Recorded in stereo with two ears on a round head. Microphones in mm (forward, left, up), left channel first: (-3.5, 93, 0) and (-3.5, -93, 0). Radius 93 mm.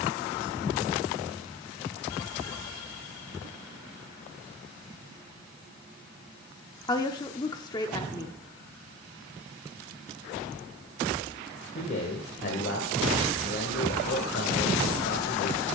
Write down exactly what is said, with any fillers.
Alyosha, look straight at me. Okay, I will ask you when you work on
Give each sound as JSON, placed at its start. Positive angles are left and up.
{"t": 6.9, "sound": "a woman speaking", "side_deg": 20, "distance_m": 0.8}
{"t": 11.8, "sound": "a man speaking", "side_deg": 55, "distance_m": 1.6}